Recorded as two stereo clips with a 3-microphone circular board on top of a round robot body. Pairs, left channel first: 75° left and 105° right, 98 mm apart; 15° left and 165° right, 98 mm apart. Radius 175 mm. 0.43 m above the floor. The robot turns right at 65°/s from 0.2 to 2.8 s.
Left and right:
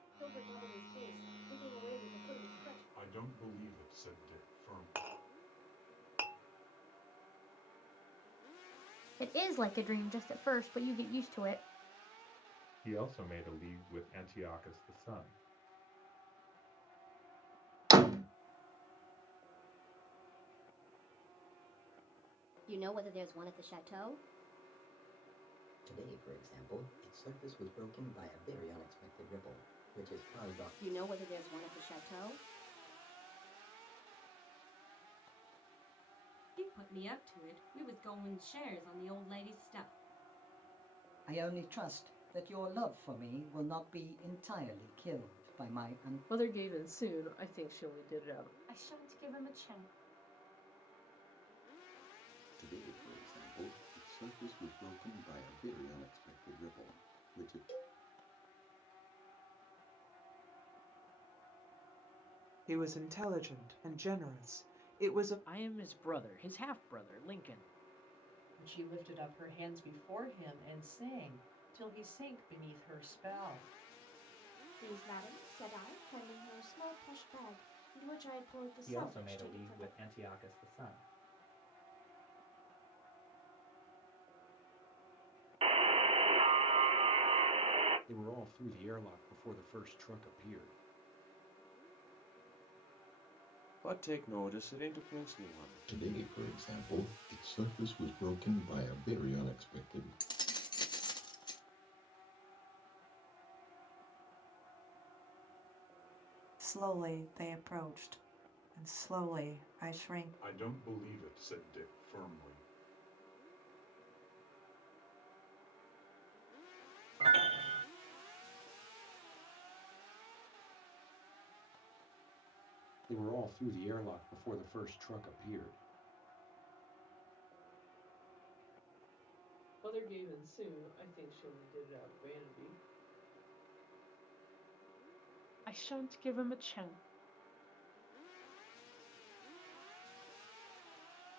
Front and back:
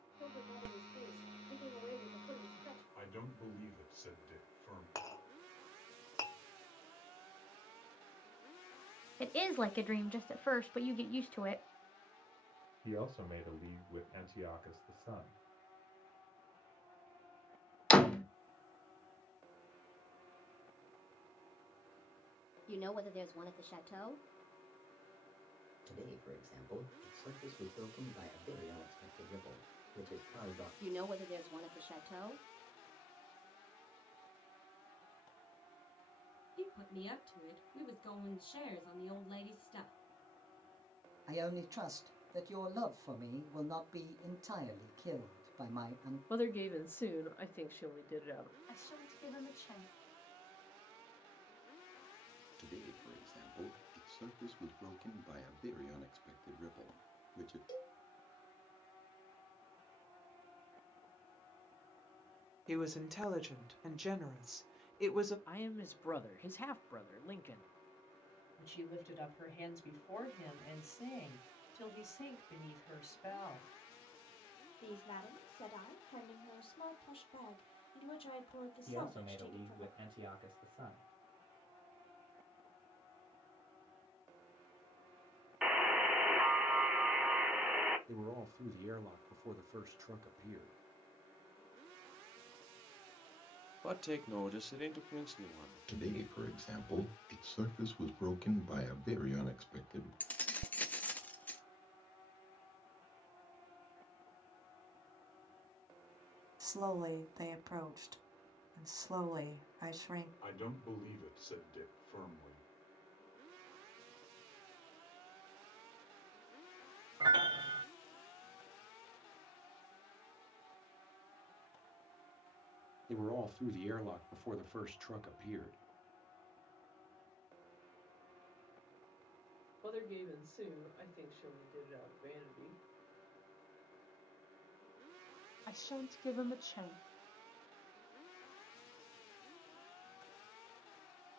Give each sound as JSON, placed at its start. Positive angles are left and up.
{"t": 0.2, "sound": "a woman speaking", "azimuth_deg": -35, "distance_m": 2.5}
{"t": 3.0, "sound": "a man speaking", "azimuth_deg": 90, "distance_m": 2.5}
{"t": 5.0, "sound": "a clink", "azimuth_deg": -35, "distance_m": 0.9}
{"t": 9.2, "sound": "a woman speaking", "azimuth_deg": 75, "distance_m": 0.9}
{"t": 12.8, "sound": "a man speaking", "azimuth_deg": 160, "distance_m": 3.0}
{"t": 17.9, "sound": "a door slam", "azimuth_deg": -60, "distance_m": 0.8}
{"t": 22.7, "sound": "a woman speaking", "azimuth_deg": -40, "distance_m": 0.7}
{"t": 25.9, "sound": "a man speaking", "azimuth_deg": 115, "distance_m": 3.0}
{"t": 30.8, "sound": "a woman speaking", "azimuth_deg": 130, "distance_m": 1.0}
{"t": 36.6, "sound": "a woman speaking", "azimuth_deg": 0, "distance_m": 2.0}
{"t": 41.3, "sound": "a man speaking", "azimuth_deg": -155, "distance_m": 1.3}
{"t": 46.3, "sound": "a woman speaking", "azimuth_deg": 60, "distance_m": 1.0}
{"t": 48.7, "sound": "a woman speaking", "azimuth_deg": -45, "distance_m": 1.6}
{"t": 52.6, "sound": "a man speaking", "azimuth_deg": 100, "distance_m": 1.3}
{"t": 57.7, "sound": "a cowbell", "azimuth_deg": 55, "distance_m": 1.2}
{"t": 62.7, "sound": "a woman speaking", "azimuth_deg": -80, "distance_m": 1.0}
{"t": 65.5, "sound": "a man speaking", "azimuth_deg": 35, "distance_m": 0.8}
{"t": 68.6, "sound": "a woman speaking", "azimuth_deg": -45, "distance_m": 1.7}
{"t": 74.8, "sound": "a woman speaking", "azimuth_deg": 30, "distance_m": 1.7}
{"t": 78.9, "sound": "a man speaking", "azimuth_deg": 160, "distance_m": 2.5}
{"t": 85.6, "sound": "a buzzer", "azimuth_deg": -80, "distance_m": 0.9}
{"t": 88.1, "sound": "a man speaking", "azimuth_deg": 155, "distance_m": 1.2}
{"t": 93.8, "sound": "a man speaking", "azimuth_deg": 105, "distance_m": 0.9}
{"t": 95.9, "sound": "a man speaking", "azimuth_deg": 95, "distance_m": 1.8}
{"t": 100.2, "sound": "keys jangling", "azimuth_deg": 85, "distance_m": 0.8}
{"t": 106.6, "sound": "a woman speaking", "azimuth_deg": -155, "distance_m": 1.1}
{"t": 110.4, "sound": "a man speaking", "azimuth_deg": 50, "distance_m": 1.8}
{"t": 117.2, "sound": "a piano", "azimuth_deg": -120, "distance_m": 0.6}
{"t": 123.1, "sound": "a man speaking", "azimuth_deg": 110, "distance_m": 1.4}
{"t": 129.8, "sound": "a woman speaking", "azimuth_deg": 130, "distance_m": 2.5}
{"t": 135.7, "sound": "a woman speaking", "azimuth_deg": 5, "distance_m": 0.9}